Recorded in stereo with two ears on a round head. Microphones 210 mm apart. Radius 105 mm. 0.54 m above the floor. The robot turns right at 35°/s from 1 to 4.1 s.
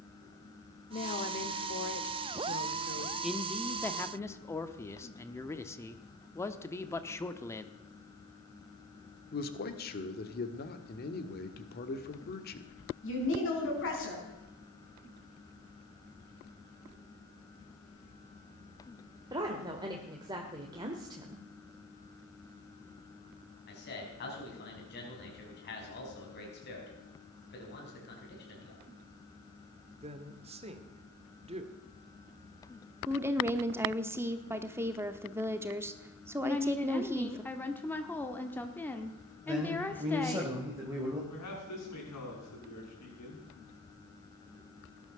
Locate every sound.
0.9 s a woman speaking: 40° left, 1.5 m; by 3.1 s 110° left, 1.5 m
3.2 s a man speaking: centre (ahead or behind), 1.0 m; by 7.7 s 10° left (ahead or behind), 1.0 m
9.3 s a man speaking: 45° left (ahead or behind), 1.6 m
13.0 s a woman speaking: 60° left (ahead or behind), 6 m
19.3 s a woman speaking: 20° right (ahead or behind), 1.5 m
23.7 s a man speaking: 45° left (ahead or behind), 5.5 m
30.0 s a man speaking: 25° right (ahead or behind), 1.7 m
33.1 s a woman speaking: 10° right (ahead or behind), 1.0 m
36.4 s a woman speaking: 10° left (ahead or behind), 1.2 m
39.5 s a man speaking: 15° right (ahead or behind), 3 m
41.3 s a man speaking: 80° left, 7 m